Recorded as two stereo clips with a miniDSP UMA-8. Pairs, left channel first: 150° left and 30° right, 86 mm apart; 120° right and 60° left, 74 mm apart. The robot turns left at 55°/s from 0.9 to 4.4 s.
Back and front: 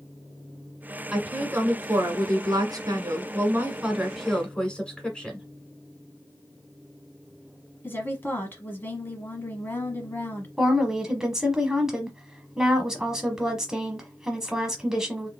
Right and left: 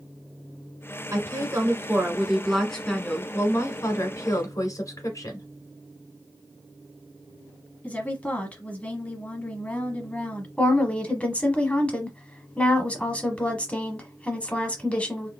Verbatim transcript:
I played on the floor with a black spaniel while my father appealed for a subscription. His every thought was vainly wandering round and round. Formerly it had been simply haunted. Now it was also blood-stained, and its last condition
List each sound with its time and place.
1.1 s a woman speaking: 50° left, 1.5 m; by 5.5 s 135° right, 1.5 m
7.8 s a woman speaking: 175° right, 1.1 m
10.6 s a woman speaking: 100° right, 1.0 m